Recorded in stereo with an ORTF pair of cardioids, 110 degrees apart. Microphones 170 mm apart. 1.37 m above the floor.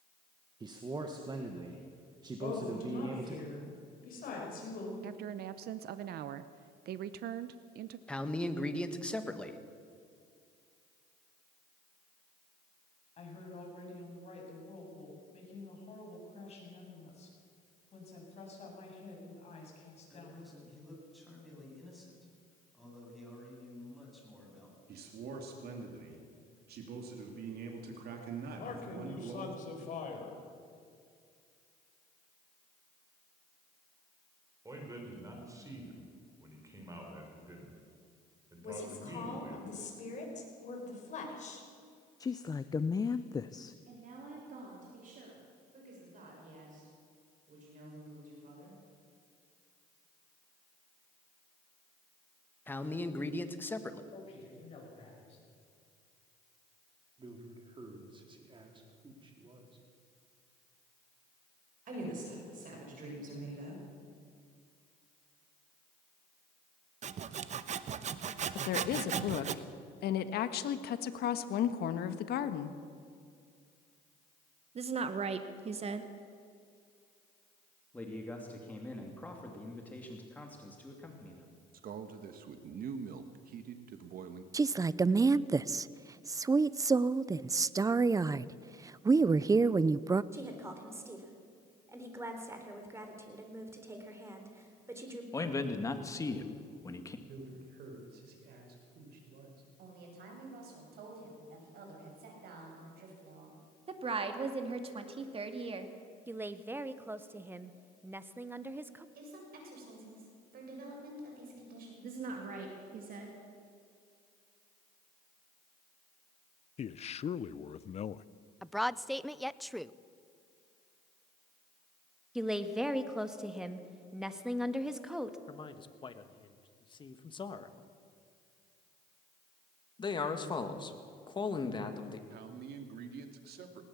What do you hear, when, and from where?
0.6 s a man speaking: 25° right, 1.8 m
2.4 s a woman speaking: 60° left, 6.5 m
5.0 s a woman speaking: 65° right, 0.8 m
8.1 s a man speaking: 5° left, 1.8 m
13.2 s a woman speaking: 40° left, 8 m
20.1 s a man speaking: straight ahead, 9 m
24.9 s a man speaking: 65° right, 3 m
28.6 s a man speaking: 50° left, 5 m
34.6 s a man speaking: 20° right, 5 m
38.6 s a woman speaking: 45° left, 6 m
42.2 s a woman speaking: 20° left, 0.6 m
43.9 s a woman speaking: 50° right, 4 m
45.7 s a woman speaking: 50° right, 6.5 m
52.7 s a man speaking: 10° left, 1.7 m
54.1 s a man speaking: 35° left, 9 m
57.2 s a man speaking: 30° right, 4 m
61.9 s a woman speaking: 50° right, 6.5 m
67.0 s sawing: 45° right, 0.9 m
68.5 s a woman speaking: 70° left, 1.4 m
74.8 s a woman speaking: 35° right, 1.4 m
77.9 s a man speaking: 10° left, 2.5 m
81.7 s a man speaking: 60° right, 1.4 m
84.5 s a woman speaking: 20° right, 0.6 m
90.3 s a woman speaking: 15° right, 4 m
95.3 s a man speaking: 20° left, 1.9 m
97.3 s a man speaking: 70° right, 5.5 m
99.8 s a woman speaking: 65° right, 6.5 m
103.9 s a woman speaking: 35° right, 2.5 m
106.3 s a woman speaking: 10° right, 1.1 m
109.2 s a woman speaking: 60° right, 7.5 m
112.0 s a woman speaking: 55° right, 3 m
116.8 s a man speaking: 40° left, 0.6 m
118.6 s a woman speaking: straight ahead, 0.6 m
122.3 s a woman speaking: 5° right, 1.5 m
125.5 s a man speaking: 30° left, 1.4 m
130.0 s a man speaking: 25° left, 2 m
132.3 s a man speaking: 70° right, 2.5 m